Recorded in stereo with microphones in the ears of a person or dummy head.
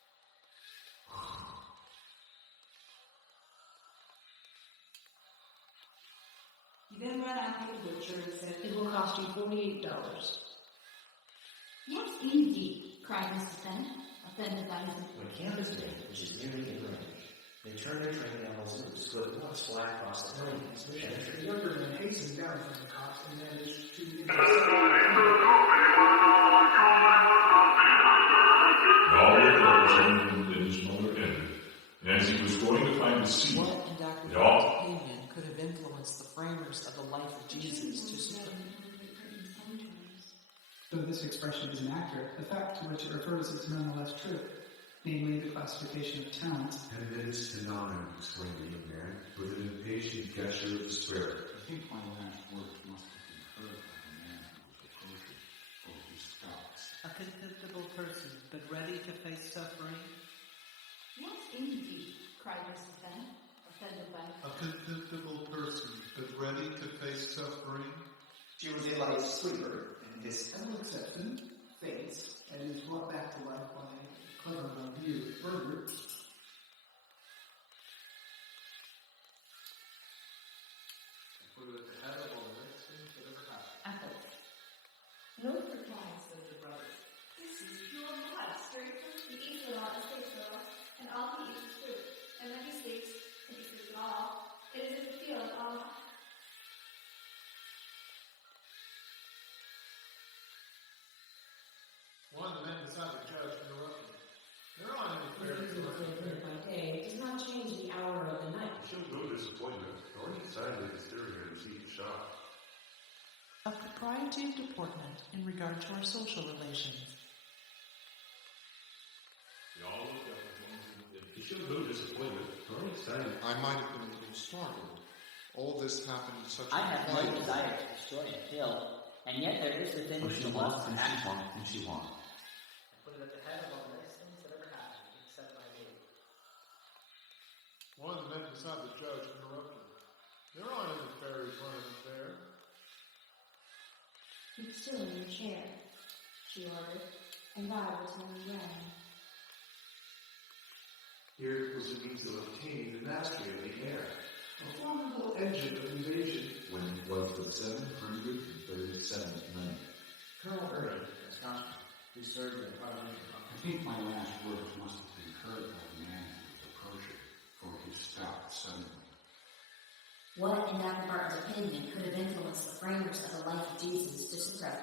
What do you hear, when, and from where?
1.1 s breathing: 10° right (ahead or behind), 1.0 m
6.9 s a woman speaking: 45° right (ahead or behind), 1.3 m
8.6 s a woman speaking: 45° left (ahead or behind), 0.7 m
11.9 s a woman speaking: 70° left (ahead or behind), 1.2 m
15.2 s a man speaking: 45° right (ahead or behind), 1.0 m
20.3 s a man speaking: 45° right (ahead or behind), 2.0 m
24.3 s singing: 75° left (ahead or behind), 0.6 m
29.1 s a man speaking: 45° left (ahead or behind), 1.9 m
33.5 s a woman speaking: 50° left (ahead or behind), 0.6 m
37.5 s a woman speaking: 10° left (ahead or behind), 1.9 m
40.9 s a man speaking: 80° left, 1.4 m
46.9 s a man speaking: 60° right (ahead or behind), 1.6 m
51.5 s a man speaking: 90° left, 1.1 m
57.0 s a man speaking: 30° left (ahead or behind), 0.5 m
61.2 s a woman speaking: 25° left (ahead or behind), 1.8 m
64.4 s a man speaking: 60° right (ahead or behind), 0.7 m
68.6 s a man speaking: 55° right (ahead or behind), 1.3 m
70.5 s a man speaking: 70° right (ahead or behind), 0.9 m
75.9 s a clunk: 80° left, 1.6 m
81.4 s a man speaking: 80° right, 1.1 m
83.8 s a woman speaking: 10° right (ahead or behind), 0.9 m
85.9 s a woman speaking: 10° right (ahead or behind), 1.3 m
89.3 s a woman speaking: 50° left (ahead or behind), 1.9 m
102.3 s a man speaking: 60° right (ahead or behind), 0.9 m
105.4 s a woman speaking: 80° left, 1.6 m
108.8 s a man speaking: 20° right (ahead or behind), 0.8 m
113.7 s a woman speaking: 65° left (ahead or behind), 0.6 m
119.8 s a man speaking: 60° right (ahead or behind), 0.6 m
121.3 s a man speaking: 85° left, 1.5 m
123.4 s a man speaking: 40° left (ahead or behind), 0.5 m
126.7 s a man speaking: 20° left (ahead or behind), 0.6 m
130.2 s a man speaking: 10° left (ahead or behind), 0.5 m
132.9 s a man speaking: 55° left (ahead or behind), 1.0 m
138.0 s a man speaking: 30° left (ahead or behind), 0.6 m
144.6 s a woman speaking: 50° left (ahead or behind), 2.0 m
151.4 s a man speaking: 45° right (ahead or behind), 1.7 m
156.7 s a man speaking: 5° right (ahead or behind), 1.9 m
160.4 s a man speaking: 45° right (ahead or behind), 1.3 m
163.5 s a man speaking: 65° right (ahead or behind), 1.3 m
170.4 s a woman speaking: 65° left (ahead or behind), 1.2 m